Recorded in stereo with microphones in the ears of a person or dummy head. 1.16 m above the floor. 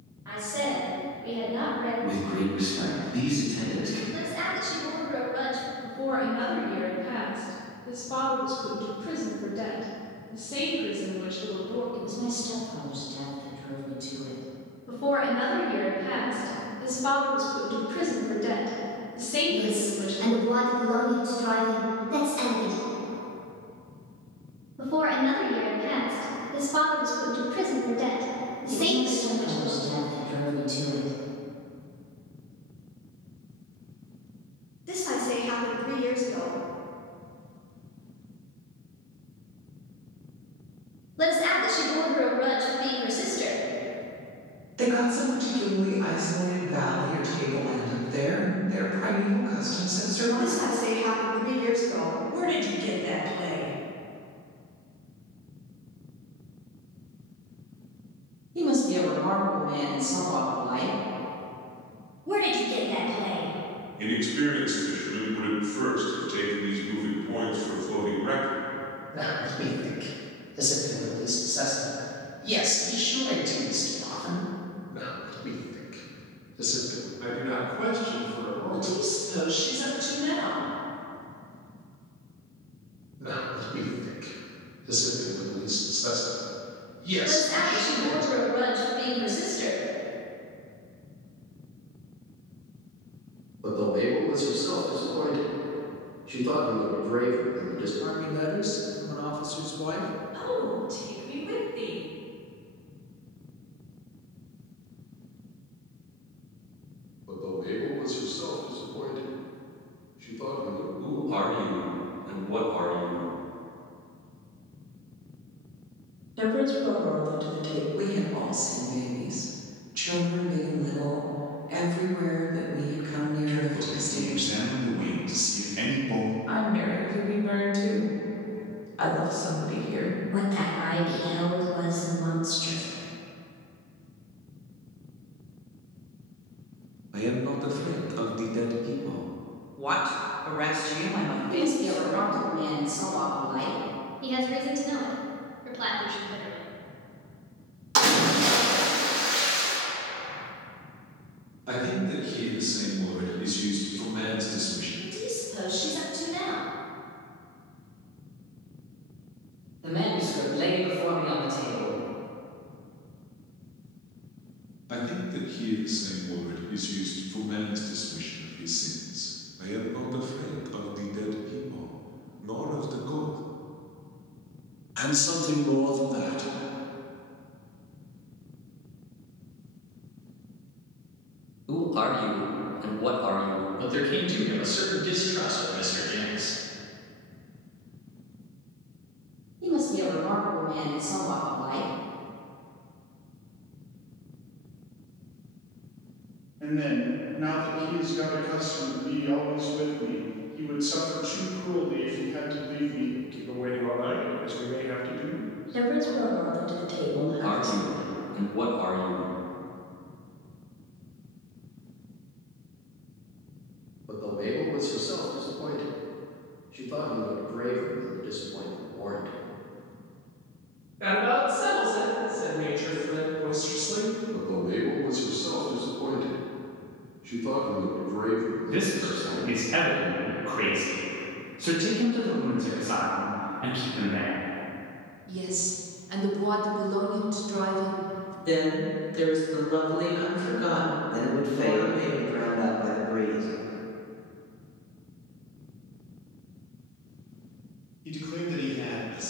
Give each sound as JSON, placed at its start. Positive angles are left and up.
{"t": 0.2, "sound": "a woman speaking", "side_deg": -15, "distance_m": 1.2}
{"t": 2.0, "sound": "a man speaking", "side_deg": -5, "distance_m": 1.2}
{"t": 4.1, "sound": "a woman speaking", "side_deg": -65, "distance_m": 1.3}
{"t": 5.8, "sound": "a woman speaking", "side_deg": 20, "distance_m": 0.5}
{"t": 11.9, "sound": "a woman speaking", "side_deg": -55, "distance_m": 1.7}
{"t": 14.9, "sound": "a woman speaking", "side_deg": 50, "distance_m": 1.1}
{"t": 19.5, "sound": "a woman speaking", "side_deg": -65, "distance_m": 1.7}
{"t": 24.8, "sound": "a woman speaking", "side_deg": -30, "distance_m": 1.8}
{"t": 28.7, "sound": "a woman speaking", "side_deg": -65, "distance_m": 1.4}
{"t": 34.9, "sound": "a woman speaking", "side_deg": 45, "distance_m": 0.8}
{"t": 41.2, "sound": "a woman speaking", "side_deg": 50, "distance_m": 0.8}
{"t": 44.8, "sound": "a woman speaking", "side_deg": -90, "distance_m": 1.5}
{"t": 50.4, "sound": "a woman speaking", "side_deg": -40, "distance_m": 1.4}
{"t": 52.3, "sound": "a woman speaking", "side_deg": -65, "distance_m": 0.9}
{"t": 58.5, "sound": "a woman speaking", "side_deg": -50, "distance_m": 1.4}
{"t": 62.3, "sound": "a woman speaking", "side_deg": -15, "distance_m": 0.8}
{"t": 64.0, "sound": "a man speaking", "side_deg": -55, "distance_m": 1.2}
{"t": 69.1, "sound": "a man speaking", "side_deg": -20, "distance_m": 1.3}
{"t": 74.9, "sound": "a man speaking", "side_deg": 60, "distance_m": 0.8}
{"t": 77.2, "sound": "a man speaking", "side_deg": -70, "distance_m": 1.9}
{"t": 78.7, "sound": "a woman speaking", "side_deg": -50, "distance_m": 1.4}
{"t": 83.2, "sound": "a man speaking", "side_deg": -55, "distance_m": 1.6}
{"t": 87.2, "sound": "a woman speaking", "side_deg": 50, "distance_m": 1.5}
{"t": 93.6, "sound": "a man speaking", "side_deg": -35, "distance_m": 2.0}
{"t": 98.0, "sound": "a woman speaking", "side_deg": 35, "distance_m": 0.6}
{"t": 100.3, "sound": "a woman speaking", "side_deg": -70, "distance_m": 1.6}
{"t": 107.3, "sound": "a man speaking", "side_deg": 20, "distance_m": 1.3}
{"t": 111.0, "sound": "a man speaking", "side_deg": -60, "distance_m": 1.2}
{"t": 116.4, "sound": "a woman speaking", "side_deg": -25, "distance_m": 0.8}
{"t": 117.9, "sound": "a woman speaking", "side_deg": -45, "distance_m": 1.0}
{"t": 123.5, "sound": "a man speaking", "side_deg": -40, "distance_m": 0.5}
{"t": 126.5, "sound": "a woman speaking", "side_deg": 80, "distance_m": 1.2}
{"t": 130.3, "sound": "a woman speaking", "side_deg": 50, "distance_m": 0.6}
{"t": 137.1, "sound": "a man speaking", "side_deg": -80, "distance_m": 0.6}
{"t": 139.8, "sound": "a woman speaking", "side_deg": 10, "distance_m": 0.7}
{"t": 141.5, "sound": "a woman speaking", "side_deg": -60, "distance_m": 1.2}
{"t": 144.2, "sound": "a woman speaking", "side_deg": -40, "distance_m": 0.7}
{"t": 147.9, "sound": "a splash", "side_deg": -85, "distance_m": 0.9}
{"t": 151.7, "sound": "a man speaking", "side_deg": -40, "distance_m": 1.4}
{"t": 155.0, "sound": "a woman speaking", "side_deg": -45, "distance_m": 1.9}
{"t": 159.8, "sound": "a man speaking", "side_deg": -65, "distance_m": 1.3}
{"t": 164.9, "sound": "a man speaking", "side_deg": 45, "distance_m": 0.7}
{"t": 169.6, "sound": "a man speaking", "side_deg": -65, "distance_m": 0.6}
{"t": 175.0, "sound": "a man speaking", "side_deg": 80, "distance_m": 0.6}
{"t": 181.7, "sound": "a man speaking", "side_deg": 50, "distance_m": 0.7}
{"t": 183.8, "sound": "a man speaking", "side_deg": -80, "distance_m": 1.8}
{"t": 189.6, "sound": "a woman speaking", "side_deg": -80, "distance_m": 0.8}
{"t": 196.6, "sound": "a man speaking", "side_deg": -10, "distance_m": 1.2}
{"t": 203.1, "sound": "a man speaking", "side_deg": 0, "distance_m": 0.9}
{"t": 205.7, "sound": "a woman speaking", "side_deg": -60, "distance_m": 0.8}
{"t": 207.1, "sound": "a man speaking", "side_deg": 55, "distance_m": 0.9}
{"t": 214.1, "sound": "a man speaking", "side_deg": 15, "distance_m": 0.9}
{"t": 221.0, "sound": "a woman speaking", "side_deg": -50, "distance_m": 1.8}
{"t": 224.3, "sound": "a man speaking", "side_deg": -60, "distance_m": 1.6}
{"t": 228.7, "sound": "a man speaking", "side_deg": -40, "distance_m": 0.6}
{"t": 235.3, "sound": "a woman speaking", "side_deg": -60, "distance_m": 0.6}
{"t": 238.4, "sound": "a woman speaking", "side_deg": 50, "distance_m": 1.4}
{"t": 241.1, "sound": "a man speaking", "side_deg": 75, "distance_m": 0.7}
{"t": 248.1, "sound": "a man speaking", "side_deg": 40, "distance_m": 0.8}